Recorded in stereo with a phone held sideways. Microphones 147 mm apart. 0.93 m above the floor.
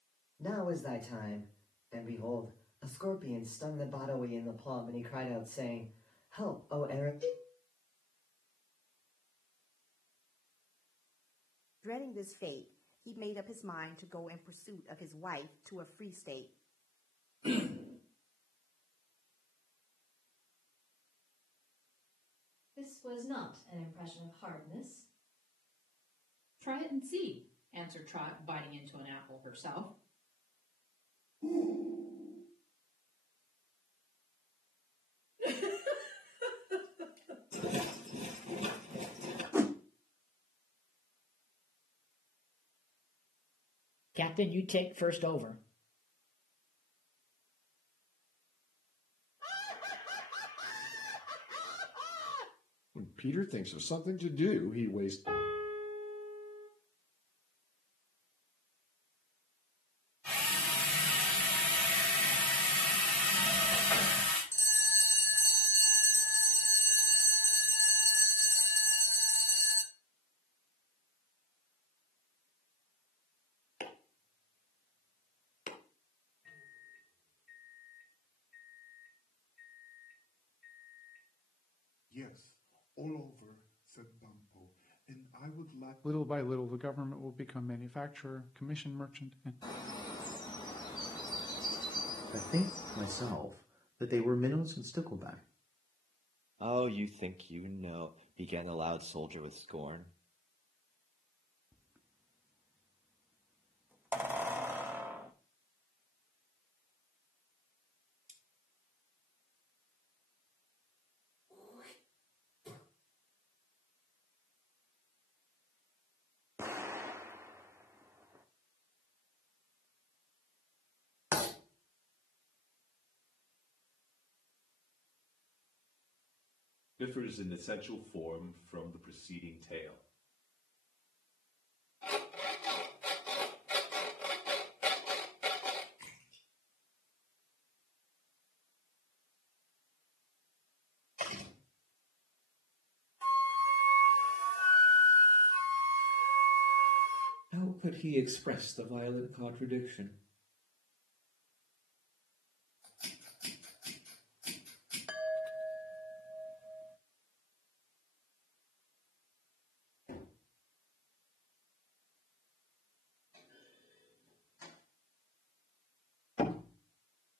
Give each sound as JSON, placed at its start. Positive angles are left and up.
{"t": 0.4, "sound": "a man speaking", "side_deg": 10, "distance_m": 5.0}
{"t": 7.2, "sound": "a cowbell", "side_deg": 10, "distance_m": 6.5}
{"t": 11.8, "sound": "a woman speaking", "side_deg": 20, "distance_m": 0.8}
{"t": 17.4, "sound": "throat clearing", "side_deg": -30, "distance_m": 5.0}
{"t": 22.8, "sound": "a woman speaking", "side_deg": 0, "distance_m": 4.0}
{"t": 26.6, "sound": "a woman speaking", "side_deg": -55, "distance_m": 3.0}
{"t": 31.4, "sound": "a shout", "side_deg": -30, "distance_m": 1.9}
{"t": 35.4, "sound": "a giggle", "side_deg": -85, "distance_m": 2.5}
{"t": 37.5, "sound": "a rattle", "side_deg": -55, "distance_m": 3.5}
{"t": 39.5, "sound": "a whoosh", "side_deg": -15, "distance_m": 1.0}
{"t": 44.2, "sound": "a man speaking", "side_deg": 60, "distance_m": 0.9}
{"t": 49.4, "sound": "laughter", "side_deg": 25, "distance_m": 2.5}
{"t": 53.0, "sound": "a man speaking", "side_deg": 50, "distance_m": 0.7}
{"t": 55.3, "sound": "a piano", "side_deg": -35, "distance_m": 4.0}
{"t": 60.2, "sound": "a drill", "side_deg": 10, "distance_m": 4.5}
{"t": 64.5, "sound": "a bell", "side_deg": 15, "distance_m": 1.0}
{"t": 73.8, "sound": "chopping", "side_deg": 60, "distance_m": 1.7}
{"t": 76.5, "sound": "a microwave", "side_deg": 0, "distance_m": 2.5}
{"t": 82.1, "sound": "a man speaking", "side_deg": 70, "distance_m": 1.3}
{"t": 86.0, "sound": "a man speaking", "side_deg": 5, "distance_m": 0.6}
{"t": 89.6, "sound": "a bird", "side_deg": 30, "distance_m": 1.9}
{"t": 92.3, "sound": "a man speaking", "side_deg": -20, "distance_m": 0.9}
{"t": 96.6, "sound": "a man speaking", "side_deg": -45, "distance_m": 0.6}
{"t": 101.7, "sound": "a squeak", "side_deg": -10, "distance_m": 0.9}
{"t": 108.3, "sound": "cutlery clinking", "side_deg": -55, "distance_m": 1.2}
{"t": 111.5, "sound": "throat clearing", "side_deg": 0, "distance_m": 6.5}
{"t": 116.6, "sound": "an explosion", "side_deg": -15, "distance_m": 0.7}
{"t": 121.3, "sound": "writing", "side_deg": -15, "distance_m": 2.5}
{"t": 127.0, "sound": "a man speaking", "side_deg": 45, "distance_m": 1.4}
{"t": 132.0, "sound": "an alarm clock", "side_deg": 10, "distance_m": 1.7}
{"t": 136.0, "sound": "a splash", "side_deg": 20, "distance_m": 4.5}
{"t": 141.2, "sound": "chewing", "side_deg": -65, "distance_m": 3.5}
{"t": 143.2, "sound": "a flute", "side_deg": 15, "distance_m": 3.0}
{"t": 147.5, "sound": "a man speaking", "side_deg": -55, "distance_m": 1.3}
{"t": 152.8, "sound": "scissors", "side_deg": -10, "distance_m": 5.5}
{"t": 155.1, "sound": "a chime", "side_deg": -10, "distance_m": 0.5}
{"t": 160.1, "sound": "a gunshot", "side_deg": 80, "distance_m": 1.2}
{"t": 163.3, "sound": "a clunk", "side_deg": -20, "distance_m": 5.5}
{"t": 166.4, "sound": "a door slam", "side_deg": 45, "distance_m": 1.4}